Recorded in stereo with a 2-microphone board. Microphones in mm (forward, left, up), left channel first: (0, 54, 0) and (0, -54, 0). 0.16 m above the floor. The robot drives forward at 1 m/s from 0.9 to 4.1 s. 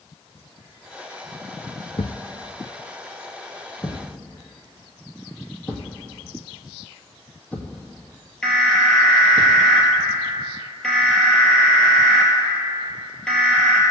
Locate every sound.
2.0 s a thud: 55° left (ahead or behind), 0.7 m; by 9.4 s 15° left (ahead or behind), 2.5 m
8.4 s an alarm: 5° left (ahead or behind), 3 m